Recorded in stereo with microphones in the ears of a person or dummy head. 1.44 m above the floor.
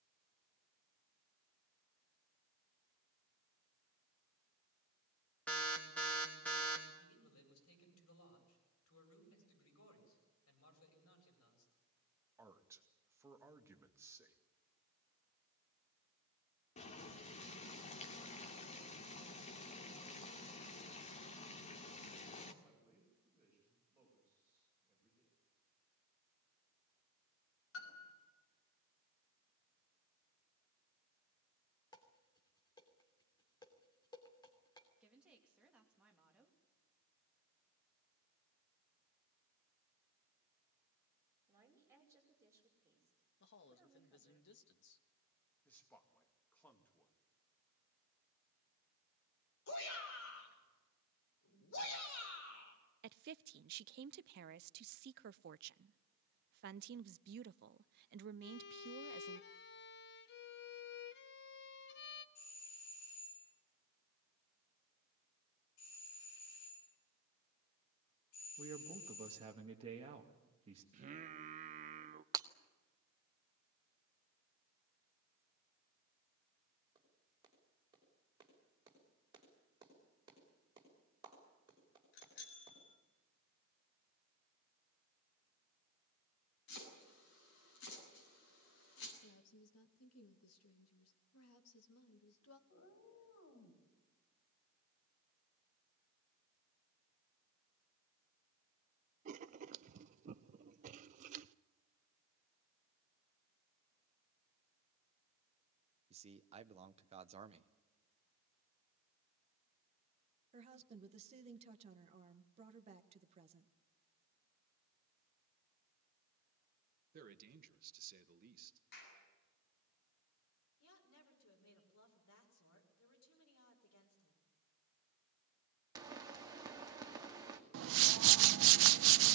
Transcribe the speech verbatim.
Immediately was taken to the lodge, to a room next to Grigori's and Marfa Ignatyevna's. Art, for argument's sake. By way of provision, locusts every day. Give and take, sir. That's my motto. Line the edge of the dish with paste. The hall Put is within visiting distance. His spotlight clung to one. At fifteen, she came to Paris to seek her fortune. Fantine was beautiful and remained pure as... We are both of us having a day out. He's... Perhaps he was not thinking of the strangers. Perhaps his mind was dwelling. You see, I belong to God's army. Her husband, with a soothing touch on her arm, brought her back to the present. Very dangerous, to say the least. He ought never to have made a bluff of that sort. There were too many odds against him.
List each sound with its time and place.
5.5 s an alarm: 5° left (ahead or behind), 2.5 m
7.0 s a man speaking: 85° left, 8.5 m
12.4 s a man speaking: 15° right (ahead or behind), 1.9 m
16.8 s boiling: 30° left (ahead or behind), 1.8 m
22.6 s a man speaking: 10° right (ahead or behind), 6.5 m
27.7 s a piano: 75° left (ahead or behind), 5 m
31.9 s dishes clattering: 20° left (ahead or behind), 3 m
35.0 s a woman speaking: 5° right (ahead or behind), 2.5 m
41.5 s a woman speaking: 15° right (ahead or behind), 5 m
43.4 s a man speaking: 55° left (ahead or behind), 1.5 m
45.6 s a man speaking: 5° left (ahead or behind), 2.5 m
49.7 s a shout: 75° left (ahead or behind), 6 m
53.0 s a woman speaking: 50° right (ahead or behind), 0.5 m
58.4 s a violin: 65° left (ahead or behind), 1.1 m
62.4 s a doorbell: 85° left, 5.5 m
68.6 s a man speaking: 35° right (ahead or behind), 1.7 m
70.9 s singing: 40° right (ahead or behind), 0.8 m
72.3 s breaking glass: 20° right (ahead or behind), 1.1 m
77.0 s a clap: 25° right (ahead or behind), 5.5 m
82.1 s a bicycle bell: 70° left (ahead or behind), 4 m
86.7 s chopping: 65° left (ahead or behind), 7 m
89.2 s a woman speaking: 75° left (ahead or behind), 2.0 m
92.7 s a cat meowing: 70° left (ahead or behind), 3.5 m
99.2 s writing: 35° right (ahead or behind), 0.5 m
106.1 s a man speaking: 35° right (ahead or behind), 0.9 m
110.5 s a woman speaking: 35° right (ahead or behind), 1.5 m
117.1 s a man speaking: 50° right (ahead or behind), 1.3 m
118.9 s a clap: 60° left (ahead or behind), 8.5 m
120.8 s a woman speaking: 85° left, 5.5 m
126.0 s a pop: 25° right (ahead or behind), 2 m
127.7 s a whoosh: 70° right (ahead or behind), 0.7 m